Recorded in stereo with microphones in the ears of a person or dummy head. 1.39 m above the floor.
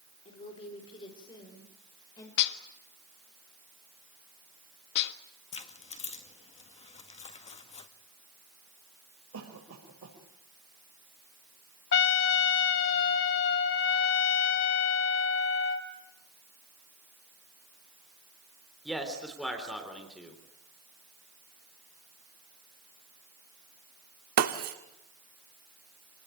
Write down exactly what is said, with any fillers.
and will be repeated soon. And yes, the squire saw it running too.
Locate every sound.
0.2 s a woman speaking: 35° left (ahead or behind), 4 m; by 2.3 s 15° left (ahead or behind), 5.5 m
2.4 s dishes clattering: 60° left (ahead or behind), 1.3 m
5.5 s keys jangling: 40° left (ahead or behind), 1.7 m
9.3 s a cough: 75° right (ahead or behind), 5 m
11.9 s a trumpet: 60° left (ahead or behind), 1.8 m
18.9 s a man speaking: centre (ahead or behind), 3.5 m
24.4 s breaking glass: 50° right (ahead or behind), 1.7 m